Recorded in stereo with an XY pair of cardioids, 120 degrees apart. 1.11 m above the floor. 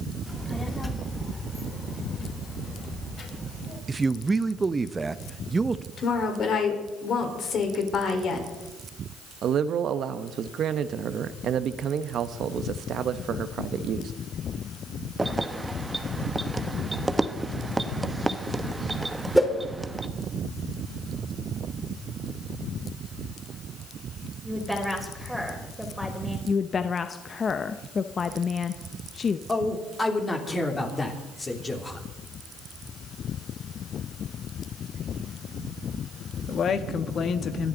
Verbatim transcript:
If you really believe that, you will... Tomorrow, but I won't say goodbye yet. A liberal allowance was granted to her, and a becoming household was established for her private use. You would better ask her, replied the man. You would better ask her, replied the man. She... Oh, I would not care about that, said Johann. The wife complains of him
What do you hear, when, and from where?
0.3 s a child speaking: straight ahead, 2.0 m; by 3.8 s 45° left, 5.5 m
3.9 s a man speaking: 25° right, 0.7 m
6.0 s a woman speaking: 50° left, 4.5 m
9.4 s a man speaking: 55° right, 1.1 m
15.2 s keys jangling: 15° right, 0.9 m
19.4 s a whoosh: straight ahead, 4 m
24.4 s a woman speaking: 5° left, 5 m
26.5 s a woman speaking: 35° left, 0.7 m
29.5 s a man speaking: 20° left, 3 m
36.5 s a woman speaking: 45° left, 1.8 m